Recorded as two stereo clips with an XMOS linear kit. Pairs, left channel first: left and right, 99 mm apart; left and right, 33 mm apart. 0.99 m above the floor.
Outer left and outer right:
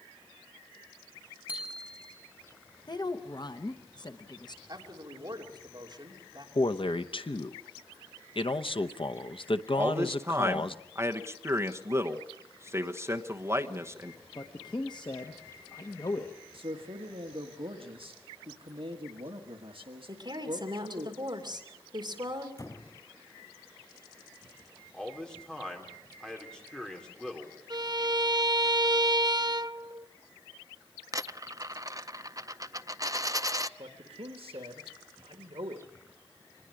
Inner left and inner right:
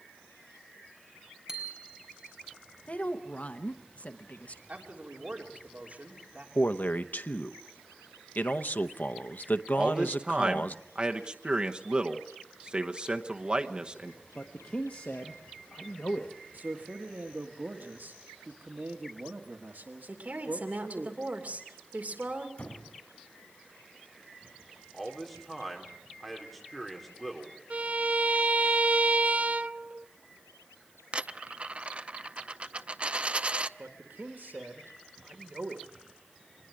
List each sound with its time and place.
1.5 s a bicycle bell: 15° right (ahead or behind), 4 m
2.9 s a woman speaking: 45° left (ahead or behind), 0.9 m
4.7 s a man speaking: 45° right (ahead or behind), 3 m
6.5 s a man speaking: 60° left (ahead or behind), 0.8 m
9.8 s a man speaking: 25° right (ahead or behind), 1.1 m
14.3 s a man speaking: 50° left (ahead or behind), 1.2 m
16.5 s a man speaking: 65° right (ahead or behind), 1.6 m
20.1 s a woman speaking: 50° right (ahead or behind), 2.5 m
22.6 s a squeak: 40° left (ahead or behind), 1.5 m
24.9 s a man speaking: 5° left (ahead or behind), 3 m
27.7 s a violin: 45° right (ahead or behind), 0.6 m
31.1 s a dropped coin: 35° right (ahead or behind), 0.5 m
33.8 s a man speaking: 70° right (ahead or behind), 1.3 m